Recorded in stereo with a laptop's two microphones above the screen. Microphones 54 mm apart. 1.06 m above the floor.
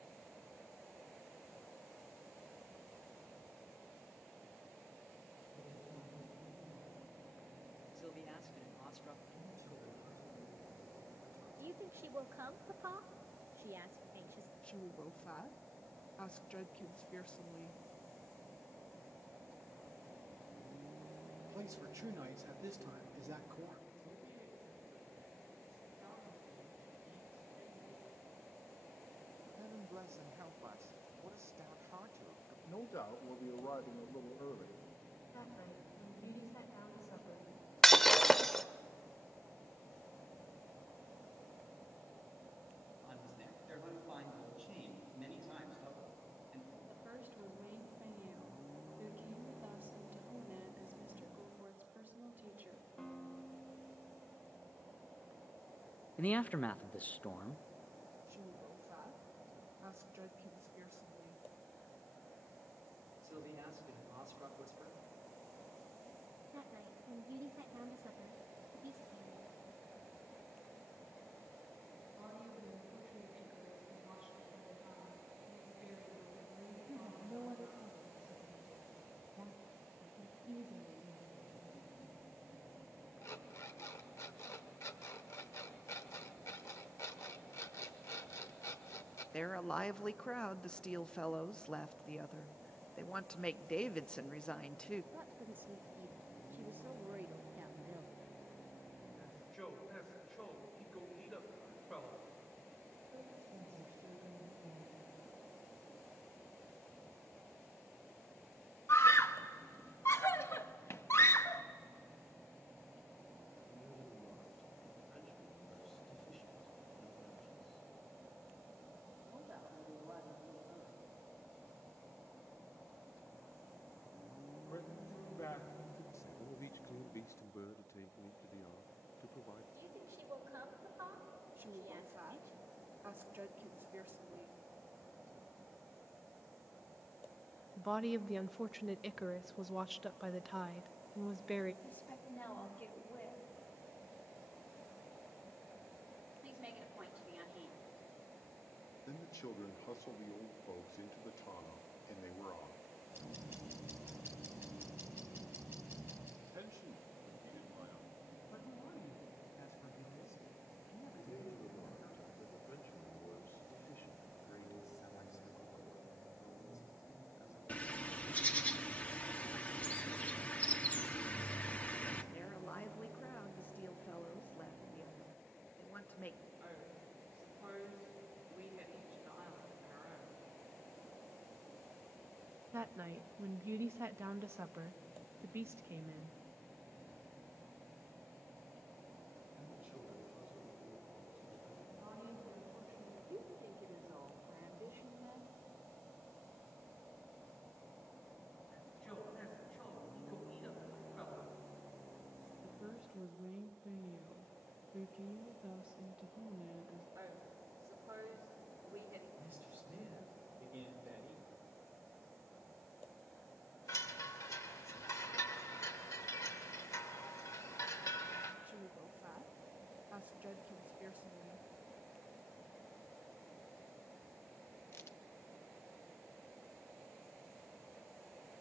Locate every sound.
5.6 s a woman speaking: 40° right (ahead or behind), 3.5 m
8.0 s a man speaking: 5° left (ahead or behind), 1.2 m
9.3 s a man speaking: 70° right (ahead or behind), 9 m
11.6 s a woman speaking: 50° right (ahead or behind), 0.7 m
14.6 s a woman speaking: 20° left (ahead or behind), 0.7 m
21.4 s a man speaking: 70° right (ahead or behind), 1.6 m
24.0 s a woman speaking: 50° right (ahead or behind), 8.5 m
29.6 s a man speaking: 50° right (ahead or behind), 0.8 m
32.6 s a man speaking: 70° left (ahead or behind), 1.3 m
35.3 s a woman speaking: 75° left (ahead or behind), 4 m
37.8 s breaking glass: 5° left (ahead or behind), 0.8 m
43.0 s a man speaking: 20° right (ahead or behind), 6 m
46.9 s a woman speaking: 35° right (ahead or behind), 2.5 m
53.0 s a guitar: 10° left (ahead or behind), 1.2 m
56.2 s a man speaking: 30° left (ahead or behind), 0.6 m
58.3 s a woman speaking: 50° right (ahead or behind), 1.3 m
63.2 s a man speaking: 75° right (ahead or behind), 4 m
66.5 s a woman speaking: 65° right (ahead or behind), 1.4 m
72.1 s a woman speaking: 25° right (ahead or behind), 7.5 m
76.7 s a woman speaking: 35° right (ahead or behind), 1.7 m
83.2 s an alarm clock: 65° left (ahead or behind), 1.5 m
89.3 s a woman speaking: 15° left (ahead or behind), 0.7 m
95.1 s a woman speaking: 35° right (ahead or behind), 0.7 m
99.2 s a man speaking: 5° left (ahead or behind), 4 m
103.1 s a woman speaking: 80° right, 5 m
108.9 s a scream: 55° left (ahead or behind), 1.3 m
113.7 s a man speaking: 5° left (ahead or behind), 5 m
119.3 s a man speaking: 30° right (ahead or behind), 2 m
124.7 s a man speaking: 75° left (ahead or behind), 3 m
126.1 s a man speaking: 60° left (ahead or behind), 0.5 m
129.7 s a woman speaking: 75° right (ahead or behind), 3.5 m
131.6 s a woman speaking: 40° right (ahead or behind), 1.6 m
137.8 s a woman speaking: centre (ahead or behind), 0.8 m
141.8 s a woman speaking: 35° left (ahead or behind), 2.5 m
146.4 s a woman speaking: 30° right (ahead or behind), 2.5 m
149.1 s a man speaking: 70° left (ahead or behind), 1.1 m
153.1 s ticking: 45° right (ahead or behind), 4.5 m
156.4 s a man speaking: 75° right (ahead or behind), 2 m
158.5 s a man speaking: 70° left (ahead or behind), 6 m
161.2 s a man speaking: 65° left (ahead or behind), 3 m
164.3 s a man speaking: 85° left, 6.5 m
167.7 s a bird: 30° left (ahead or behind), 1.6 m
172.3 s a woman speaking: 35° left (ahead or behind), 0.9 m
176.6 s a woman speaking: 35° right (ahead or behind), 4 m
182.7 s a woman speaking: 50° right (ahead or behind), 1.0 m
189.6 s a man speaking: 35° right (ahead or behind), 7 m
191.9 s a woman speaking: 60° right (ahead or behind), 9 m
193.3 s a woman speaking: 55° right (ahead or behind), 3.5 m
198.7 s a man speaking: 10° left (ahead or behind), 7 m
202.6 s a woman speaking: 25° right (ahead or behind), 1.0 m
207.2 s a woman speaking: 80° right, 4 m
209.4 s a man speaking: 40° right (ahead or behind), 4.5 m
213.9 s a chime: 75° left (ahead or behind), 2.5 m
218.6 s a woman speaking: 30° right (ahead or behind), 0.6 m
224.9 s a crack: 50° left (ahead or behind), 0.8 m